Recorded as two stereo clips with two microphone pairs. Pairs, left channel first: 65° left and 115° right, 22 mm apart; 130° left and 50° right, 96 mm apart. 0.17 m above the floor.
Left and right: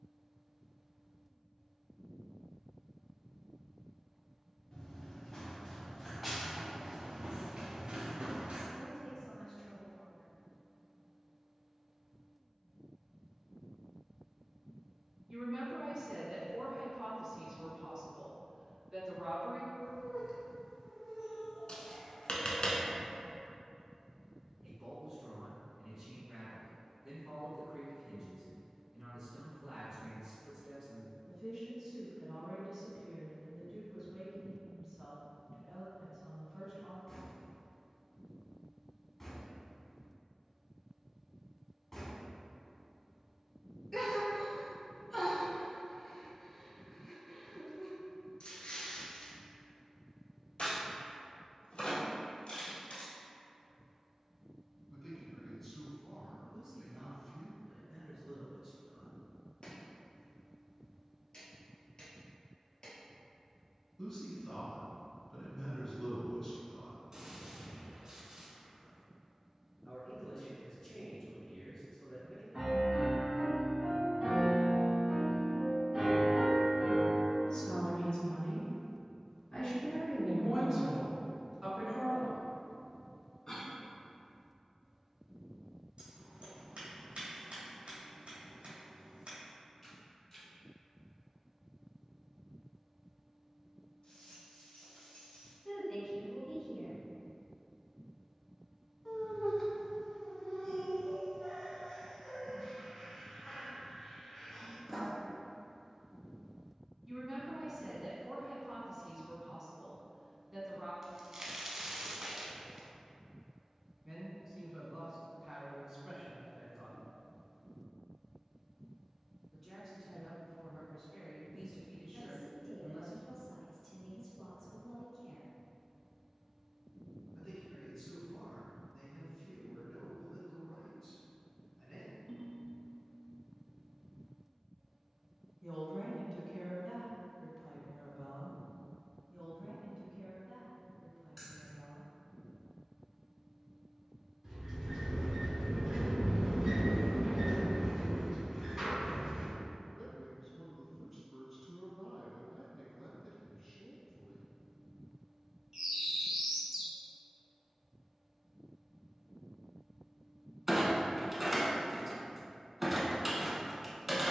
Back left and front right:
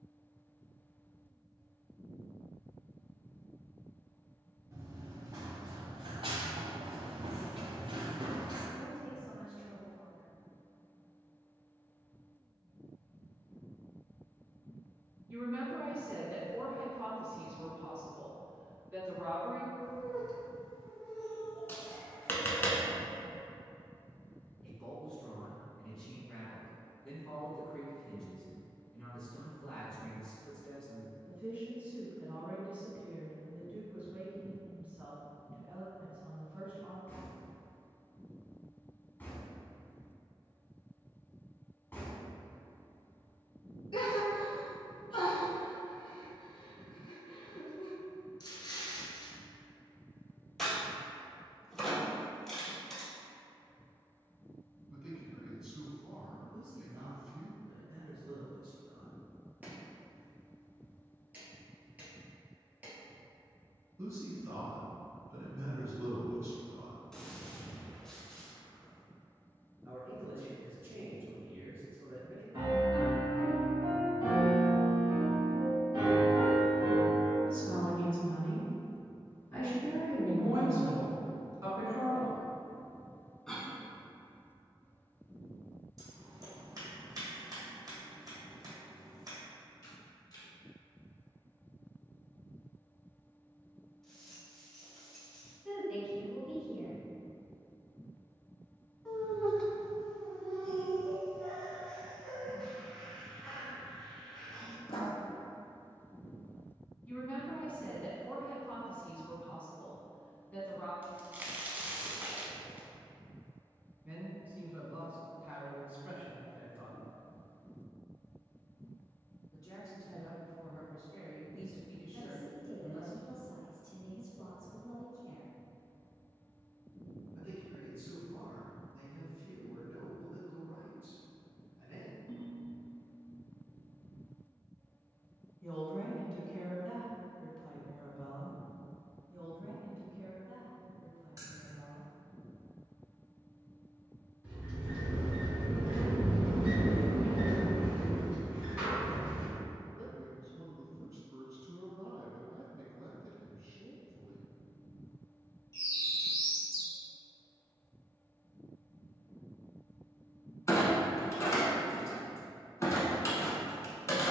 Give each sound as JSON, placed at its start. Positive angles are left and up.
{"t": 4.7, "sound": "running footsteps", "azimuth_deg": 10, "distance_m": 1.4}
{"t": 8.7, "sound": "a woman speaking", "azimuth_deg": 20, "distance_m": 1.7}
{"t": 15.3, "sound": "a woman speaking", "azimuth_deg": -85, "distance_m": 1.6}
{"t": 19.8, "sound": "laughter", "azimuth_deg": -145, "distance_m": 1.7}
{"t": 21.7, "sound": "tapping", "azimuth_deg": 65, "distance_m": 0.6}
{"t": 24.6, "sound": "a man speaking", "azimuth_deg": -160, "distance_m": 1.2}
{"t": 31.3, "sound": "a woman speaking", "azimuth_deg": -95, "distance_m": 1.0}
{"t": 37.1, "sound": "knocking", "azimuth_deg": 100, "distance_m": 0.8}
{"t": 43.9, "sound": "a gasp", "azimuth_deg": 150, "distance_m": 0.8}
{"t": 48.4, "sound": "an explosion", "azimuth_deg": 90, "distance_m": 0.8}
{"t": 50.6, "sound": "a crack", "azimuth_deg": 45, "distance_m": 1.6}
{"t": 54.9, "sound": "a man speaking", "azimuth_deg": 15, "distance_m": 1.0}
{"t": 56.5, "sound": "a man speaking", "azimuth_deg": -60, "distance_m": 1.8}
{"t": 59.6, "sound": "chopping", "azimuth_deg": 20, "distance_m": 1.5}
{"t": 64.0, "sound": "a man speaking", "azimuth_deg": -10, "distance_m": 1.5}
{"t": 67.1, "sound": "a gunshot", "azimuth_deg": -150, "distance_m": 0.9}
{"t": 69.8, "sound": "a man speaking", "azimuth_deg": 5, "distance_m": 1.5}
{"t": 72.5, "sound": "a piano", "azimuth_deg": -65, "distance_m": 1.8}
{"t": 77.5, "sound": "a woman speaking", "azimuth_deg": 80, "distance_m": 1.7}
{"t": 80.3, "sound": "a woman speaking", "azimuth_deg": -75, "distance_m": 1.7}
{"t": 83.5, "sound": "a cough", "azimuth_deg": 50, "distance_m": 1.3}
{"t": 86.0, "sound": "scissors", "azimuth_deg": -100, "distance_m": 1.7}
{"t": 89.8, "sound": "a camera shutter", "azimuth_deg": 140, "distance_m": 1.7}
{"t": 94.0, "sound": "a rattle", "azimuth_deg": 45, "distance_m": 1.8}
{"t": 95.7, "sound": "a woman speaking", "azimuth_deg": 25, "distance_m": 1.1}
{"t": 99.0, "sound": "laughter", "azimuth_deg": 55, "distance_m": 1.2}
{"t": 104.9, "sound": "writing", "azimuth_deg": 150, "distance_m": 0.8}
{"t": 107.1, "sound": "a woman speaking", "azimuth_deg": -175, "distance_m": 1.2}
{"t": 111.0, "sound": "a crack", "azimuth_deg": -95, "distance_m": 0.6}
{"t": 114.0, "sound": "a man speaking", "azimuth_deg": -85, "distance_m": 1.1}
{"t": 119.5, "sound": "a woman speaking", "azimuth_deg": 145, "distance_m": 2.0}
{"t": 122.1, "sound": "a woman speaking", "azimuth_deg": 145, "distance_m": 1.8}
{"t": 127.3, "sound": "a man speaking", "azimuth_deg": 0, "distance_m": 1.6}
{"t": 132.3, "sound": "a ringtone", "azimuth_deg": 165, "distance_m": 0.9}
{"t": 135.6, "sound": "a woman speaking", "azimuth_deg": -165, "distance_m": 1.1}
{"t": 139.3, "sound": "a woman speaking", "azimuth_deg": -110, "distance_m": 1.8}
{"t": 141.4, "sound": "keys jangling", "azimuth_deg": -25, "distance_m": 0.9}
{"t": 144.4, "sound": "a sliding door", "azimuth_deg": -95, "distance_m": 1.8}
{"t": 149.9, "sound": "a man speaking", "azimuth_deg": -30, "distance_m": 1.3}
{"t": 155.7, "sound": "a bird", "azimuth_deg": 175, "distance_m": 0.7}
{"t": 160.7, "sound": "a clunk", "azimuth_deg": 165, "distance_m": 0.7}